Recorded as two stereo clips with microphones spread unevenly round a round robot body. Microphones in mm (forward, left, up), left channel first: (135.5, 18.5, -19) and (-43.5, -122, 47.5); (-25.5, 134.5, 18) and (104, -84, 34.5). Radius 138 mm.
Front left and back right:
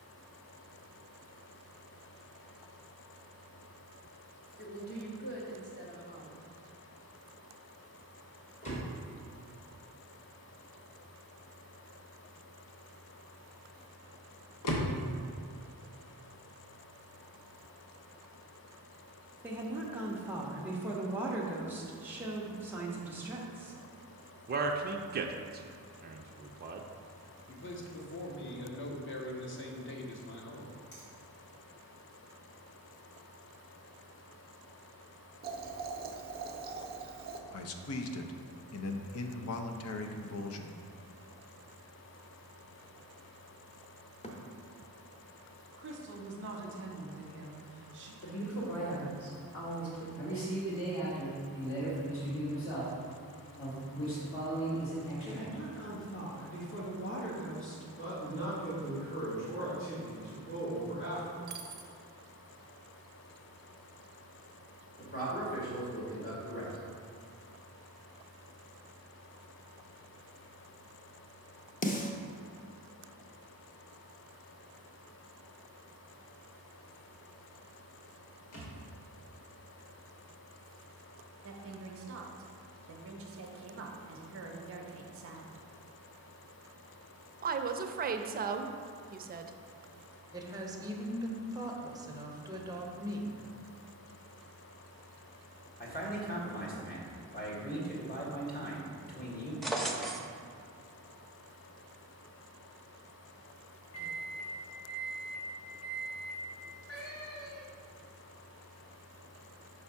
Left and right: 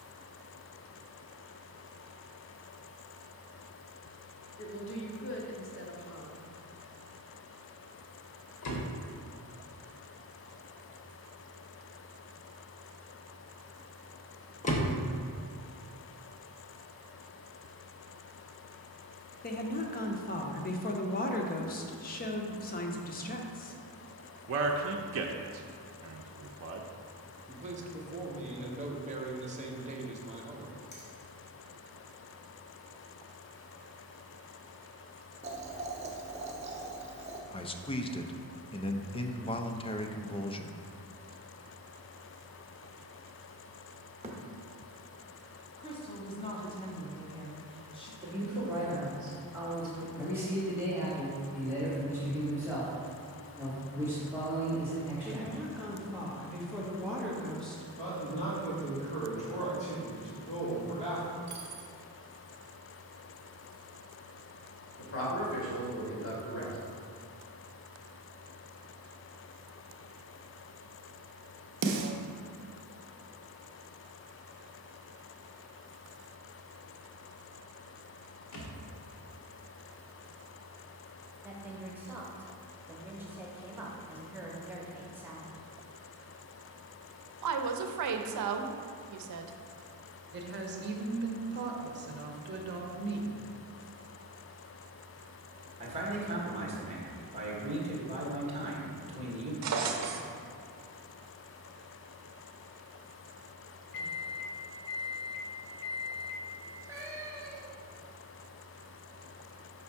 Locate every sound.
4.6 s a woman speaking: 80° left, 1.1 m
8.6 s a door slam: 105° left, 1.1 m
14.6 s a door slam: 55° left, 0.8 m
19.4 s a woman speaking: 120° left, 0.7 m
24.5 s a man speaking: 85° right, 0.5 m
27.5 s a man speaking: 5° left, 1.1 m
30.9 s a finger snap: 75° left, 1.8 m
35.4 s boiling: 100° right, 0.6 m
37.5 s a man speaking: 50° left, 0.5 m
44.2 s a thud: 30° right, 0.7 m
45.8 s a woman speaking: 175° left, 0.8 m
48.2 s a woman speaking: 25° left, 2 m
50.2 s a man speaking: 20° left, 2 m
55.2 s a woman speaking: 35° left, 1.6 m
58.0 s a man speaking: 60° left, 1.7 m
61.5 s a dropped coin: 120° right, 0.6 m
65.0 s a man speaking: 90° left, 1.7 m
71.8 s a snare drum: 20° right, 0.7 m
78.5 s a thud: 85° left, 1.3 m
81.4 s a woman speaking: 145° right, 0.8 m
87.4 s a woman speaking: 85° right, 0.6 m
90.3 s a woman speaking: 55° right, 0.9 m
95.8 s a man speaking: 5° left, 1.8 m
99.6 s a drawer: 60° right, 0.6 m
103.9 s a microwave: 75° left, 0.8 m
106.6 s a cat meowing: 15° left, 1.4 m